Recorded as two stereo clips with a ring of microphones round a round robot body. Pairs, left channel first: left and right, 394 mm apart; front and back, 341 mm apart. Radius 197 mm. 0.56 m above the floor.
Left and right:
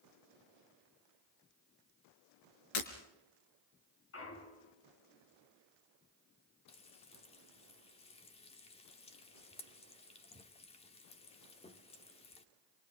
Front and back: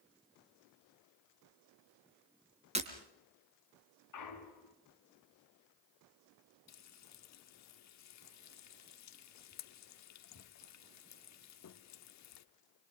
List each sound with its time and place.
2.8 s breaking glass: 110° left, 4 m
4.1 s a clunk: 30° left, 3 m
6.7 s frying: 20° left, 1.3 m